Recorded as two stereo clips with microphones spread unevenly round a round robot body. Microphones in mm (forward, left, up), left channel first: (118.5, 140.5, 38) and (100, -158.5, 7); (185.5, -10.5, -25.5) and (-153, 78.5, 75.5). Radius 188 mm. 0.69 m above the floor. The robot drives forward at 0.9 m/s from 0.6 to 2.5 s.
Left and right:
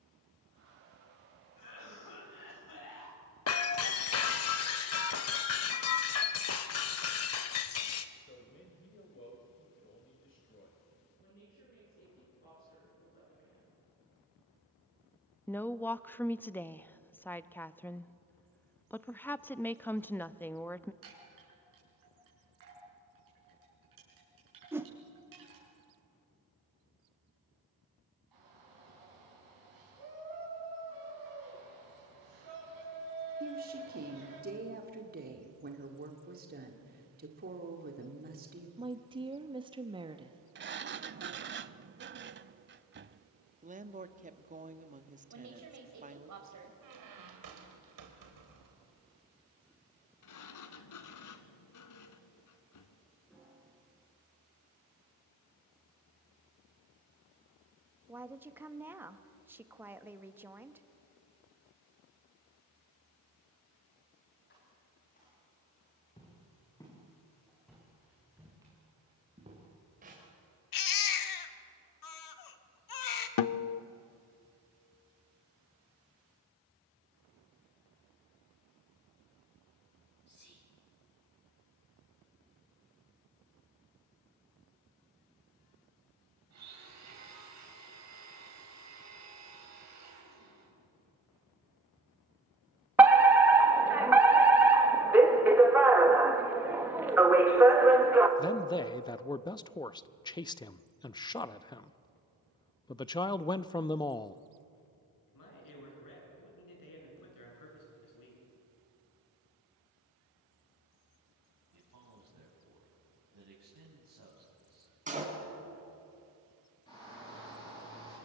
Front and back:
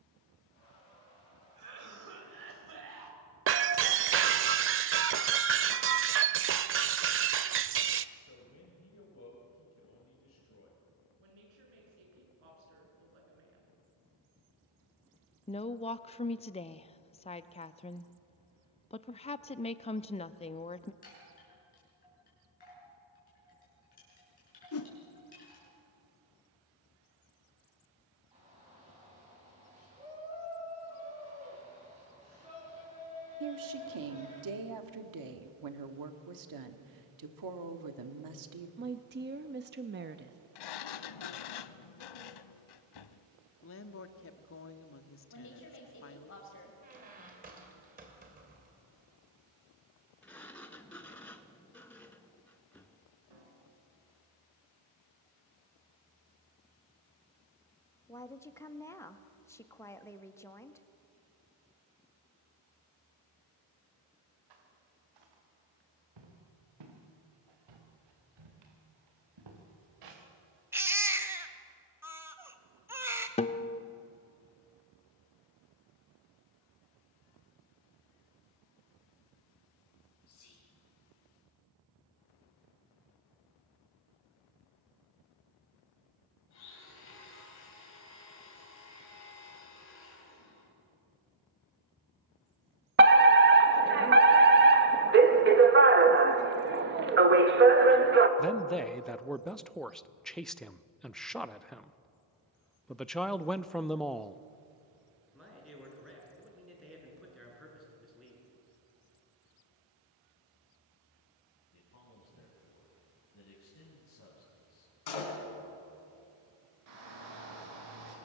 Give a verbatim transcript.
So when he awoke, he could only destroy. No walk for me today, sighed Catherine. But perhaps it may come to nothing, or it. Here she came day after day when her work was done to pour over the musty. My dear Mister Meredith. The landlord kept going among his when tenants. Nature makes a big lobster. Why did you come now? She quietly rejoined. Then they that were best horsed chased him and shot at him. But the child went from them all. If my idea were correct, it would mean that they had been put there on purpose to mislead me. It follows, therefore, that extended substance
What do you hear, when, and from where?
1.6 s a cough: 120° left, 4.5 m; by 3.2 s 130° left, 5 m
3.5 s breaking glass: 125° left, 0.7 m
8.2 s a man speaking: 35° left, 3 m
11.2 s a woman speaking: 155° left, 8.5 m
15.5 s a woman speaking: 5° right, 0.5 m
21.0 s a chime: 85° right, 7 m
24.7 s a whoosh: 15° right, 1.4 m
28.3 s a shout: 120° right, 6 m
33.4 s a woman speaking: 155° right, 1.7 m
38.8 s a woman speaking: 130° right, 0.8 m
40.5 s a sliding door: 40° right, 0.7 m
43.6 s a woman speaking: 40° right, 1.3 m
45.3 s a woman speaking: 70° right, 3.5 m
46.8 s a squeak: 125° right, 2.5 m
50.2 s a sliding door: 75° left, 1.4 m
53.3 s a piano: 170° left, 4.5 m
58.1 s a woman speaking: 35° right, 1.1 m
64.5 s footsteps: 150° left, 5.5 m; by 70.2 s 165° right, 5 m
70.7 s a baby crying: 75° left, 1.5 m
73.4 s a guitar: 65° left, 0.7 m
80.3 s whispering: 30° left, 3.5 m
86.5 s a blender: 65° right, 5 m
93.0 s a fire alarm: 145° right, 1.4 m
98.4 s a man speaking: 15° left, 0.5 m
105.3 s a man speaking: 75° left, 7.5 m
111.7 s a man speaking: 65° right, 4.5 m
115.1 s a door slam: 30° right, 4.5 m
116.9 s a shout: 165° left, 9.5 m